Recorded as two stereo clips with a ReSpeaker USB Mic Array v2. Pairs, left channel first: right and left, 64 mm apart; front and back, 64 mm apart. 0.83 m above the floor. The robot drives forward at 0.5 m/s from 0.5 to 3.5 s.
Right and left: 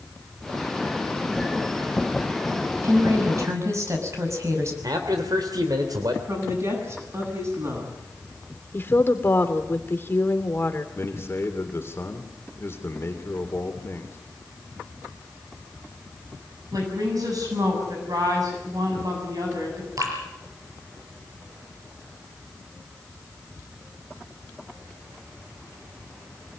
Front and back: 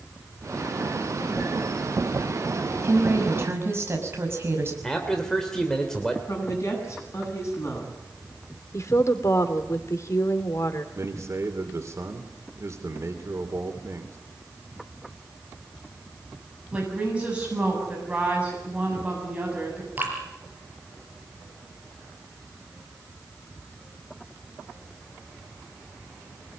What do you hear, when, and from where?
2.8 s a woman speaking: 125° left, 6 m; by 4.7 s 130° left, 6 m
4.8 s a man speaking: 80° left, 3 m
6.3 s a woman speaking: 45° left, 9.5 m
8.7 s a woman speaking: 35° right, 2.5 m
10.9 s a man speaking: 140° right, 2.5 m
16.7 s a woman speaking: 110° left, 8 m
20.0 s dripping: 120° left, 5.5 m